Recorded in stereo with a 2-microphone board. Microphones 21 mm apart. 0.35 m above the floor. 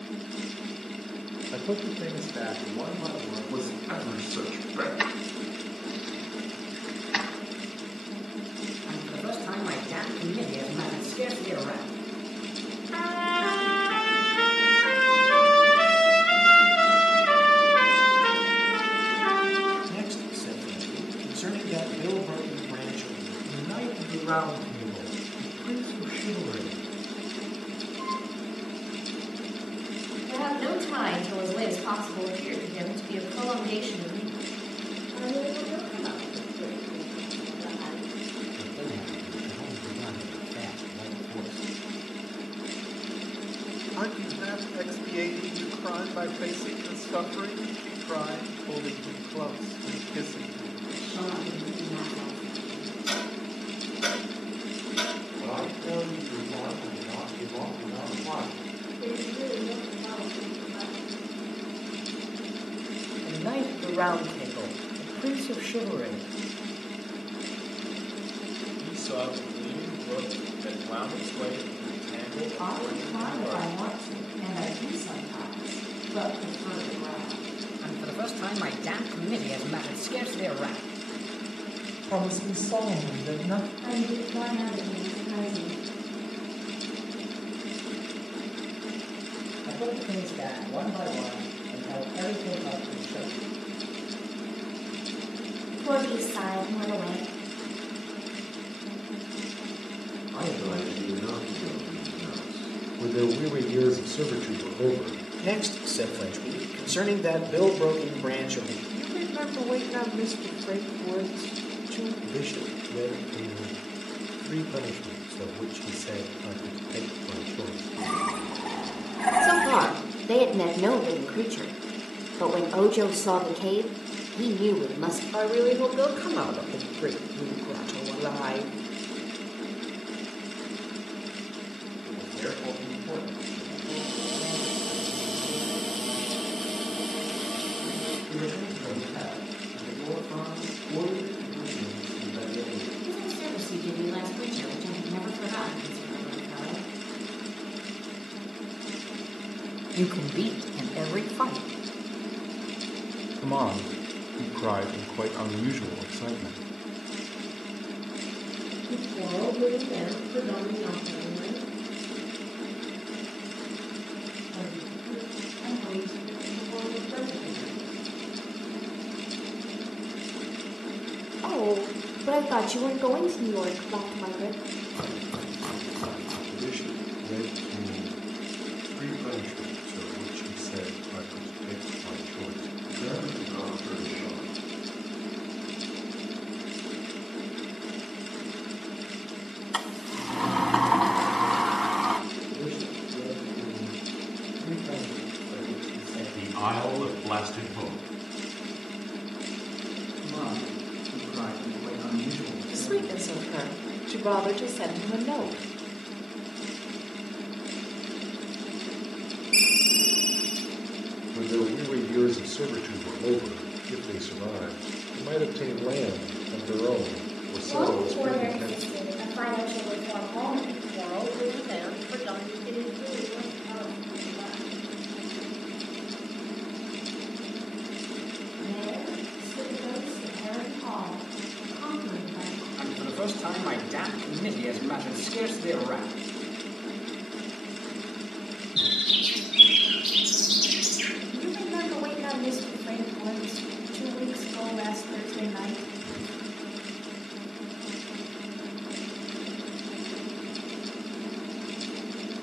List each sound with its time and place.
1.5 s a man speaking: 25° right (ahead or behind), 0.8 m; by 3.4 s 70° right (ahead or behind), 2.5 m
3.5 s a man speaking: 70° right (ahead or behind), 3 m
5.0 s keys jangling: 40° right (ahead or behind), 1.5 m
8.9 s a man speaking: 50° right (ahead or behind), 4.5 m
12.9 s a trumpet: 20° left (ahead or behind), 2.5 m
19.9 s a man speaking: 10° right (ahead or behind), 2.5 m
23.5 s a man speaking: 65° left (ahead or behind), 2.5 m
28.0 s a flute: 70° right (ahead or behind), 6.5 m
30.3 s a woman speaking: 10° left (ahead or behind), 4 m
35.1 s a woman speaking: 40° left (ahead or behind), 7 m
38.6 s a man speaking: 40° right (ahead or behind), 1.7 m
44.0 s a man speaking: 30° left (ahead or behind), 0.9 m
50.9 s a woman speaking: 20° left (ahead or behind), 5 m
53.1 s ticking: centre (ahead or behind), 3.5 m
55.4 s a man speaking: 45° left (ahead or behind), 8 m
59.0 s a woman speaking: 25° left (ahead or behind), 6.5 m
63.2 s a man speaking: 30° right (ahead or behind), 1.1 m
68.8 s a man speaking: 25° right (ahead or behind), 1.7 m
72.6 s a woman speaking: 20° left (ahead or behind), 3.5 m
77.8 s a man speaking: 50° right (ahead or behind), 1.4 m
82.1 s a woman speaking: 50° left (ahead or behind), 1.8 m
83.8 s a woman speaking: 65° right (ahead or behind), 8 m
89.7 s a man speaking: 20° left (ahead or behind), 7.5 m
95.7 s a woman speaking: 40° right (ahead or behind), 3 m
100.3 s a man speaking: 50° right (ahead or behind), 4.5 m
103.0 s a man speaking: 25° right (ahead or behind), 1.0 m
105.4 s a man speaking: 20° left (ahead or behind), 1.4 m
108.9 s a woman speaking: 25° right (ahead or behind), 1.4 m
112.2 s a man speaking: 10° left (ahead or behind), 1.1 m
118.0 s a squeak: 40° left (ahead or behind), 0.9 m
119.4 s a woman speaking: 15° left (ahead or behind), 0.9 m
125.3 s a woman speaking: 5° right (ahead or behind), 1.2 m
132.1 s a man speaking: 15° left (ahead or behind), 1.7 m
133.9 s a cupboard door: centre (ahead or behind), 5.5 m
138.3 s a man speaking: 60° right (ahead or behind), 3 m
143.1 s a woman speaking: 5° left (ahead or behind), 4 m
149.9 s a woman speaking: 20° left (ahead or behind), 1.1 m
153.4 s a man speaking: centre (ahead or behind), 0.9 m
158.9 s a woman speaking: 65° right (ahead or behind), 5 m
164.5 s a woman speaking: 60° left (ahead or behind), 6.5 m
171.4 s a woman speaking: 20° left (ahead or behind), 1.2 m
174.9 s chopping: 40° right (ahead or behind), 1.5 m
176.5 s a man speaking: 50° right (ahead or behind), 1.6 m
182.9 s a man speaking: 70° right (ahead or behind), 4.5 m
189.7 s a sliding door: 20° right (ahead or behind), 0.5 m
192.5 s a man speaking: 75° right (ahead or behind), 7.5 m
196.3 s a man speaking: 60° right (ahead or behind), 2.5 m
200.2 s a man speaking: 70° right (ahead or behind), 3 m
202.7 s a woman speaking: centre (ahead or behind), 1.1 m
209.5 s a ringtone: 40° left (ahead or behind), 1.0 m
211.3 s a man speaking: 20° left (ahead or behind), 1.0 m
217.7 s a woman speaking: 50° left (ahead or behind), 6 m
220.7 s a woman speaking: 50° right (ahead or behind), 2.0 m
222.7 s a woman speaking: 75° right (ahead or behind), 6 m
228.6 s a woman speaking: 55° right (ahead or behind), 3 m
232.8 s a man speaking: 50° right (ahead or behind), 1.9 m
238.8 s a bird: 25° right (ahead or behind), 5.5 m
241.3 s a woman speaking: 5° left (ahead or behind), 2.5 m
246.0 s whispering: 40° left (ahead or behind), 1.8 m